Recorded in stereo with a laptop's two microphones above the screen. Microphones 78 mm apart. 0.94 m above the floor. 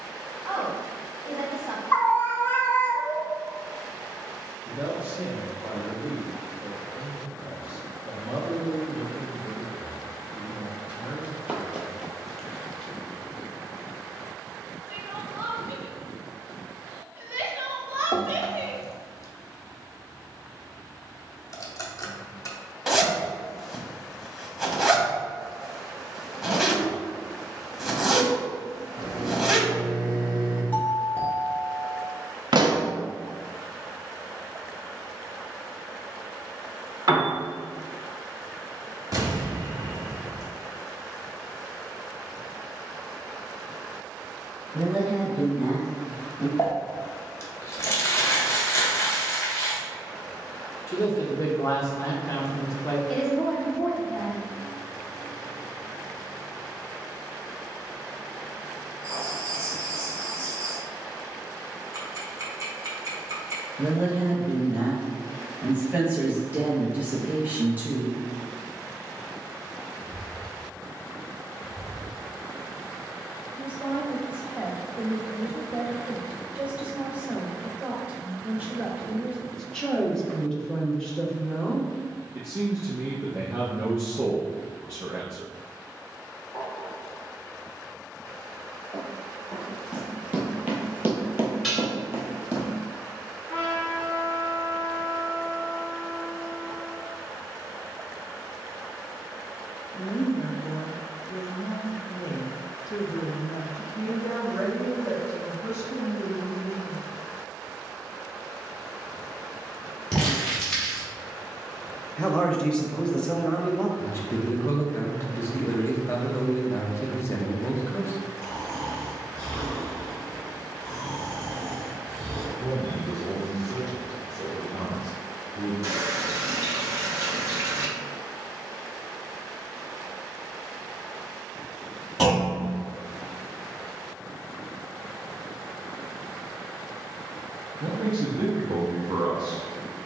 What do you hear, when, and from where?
0.4 s a woman speaking: 25° right (ahead or behind), 1.9 m
1.9 s a scream: 25° left (ahead or behind), 0.5 m
4.7 s a man speaking: 20° right (ahead or behind), 1.4 m
11.2 s running footsteps: 20° right (ahead or behind), 1.0 m; by 12.9 s 10° left (ahead or behind), 1.3 m
14.9 s crying: 30° right (ahead or behind), 0.7 m
18.1 s dripping: 45° left (ahead or behind), 0.6 m
22.9 s a zipper: 5° right (ahead or behind), 1.0 m
29.0 s a microwave: 45° right (ahead or behind), 1.3 m
30.7 s a doorbell: 25° left (ahead or behind), 1.0 m
32.5 s a pop: 70° right (ahead or behind), 0.5 m
37.1 s a piano: 55° right (ahead or behind), 0.8 m
39.1 s an explosion: 50° right (ahead or behind), 1.0 m
44.7 s a woman speaking: 10° right (ahead or behind), 0.9 m
46.6 s crumpling: 35° left (ahead or behind), 0.6 m
50.9 s a man speaking: 40° left (ahead or behind), 0.6 m
53.1 s a woman speaking: centre (ahead or behind), 1.0 m
59.0 s writing: 25° left (ahead or behind), 1.6 m
61.9 s ticking: 45° right (ahead or behind), 1.1 m
63.8 s a woman speaking: 20° right (ahead or behind), 1.2 m
70.0 s footsteps: 30° right (ahead or behind), 1.0 m; by 72.2 s 25° right (ahead or behind), 1.9 m
73.5 s a woman speaking: 15° right (ahead or behind), 1.9 m
79.5 s a woman speaking: 10° left (ahead or behind), 1.5 m
82.3 s a man speaking: 35° right (ahead or behind), 0.8 m
86.5 s tapping: 30° right (ahead or behind), 1.8 m
88.9 s running footsteps: 10° right (ahead or behind), 1.7 m; by 92.6 s 25° right (ahead or behind), 1.4 m
91.6 s dishes clattering: 5° left (ahead or behind), 1.8 m
93.5 s a trumpet: 20° left (ahead or behind), 1.6 m
99.9 s a woman speaking: 55° left (ahead or behind), 0.5 m
103.7 s a woman speaking: 25° right (ahead or behind), 2.0 m
110.1 s crumpling: 10° left (ahead or behind), 1.2 m
112.2 s a man speaking: 10° left (ahead or behind), 0.6 m
114.0 s a man speaking: 35° left (ahead or behind), 0.5 m
118.4 s snoring: 25° left (ahead or behind), 1.4 m
122.6 s a man speaking: 45° right (ahead or behind), 1.4 m
125.8 s a running tap: 40° right (ahead or behind), 1.1 m
132.2 s a clunk: centre (ahead or behind), 1.7 m
137.8 s a man speaking: 70° right (ahead or behind), 0.9 m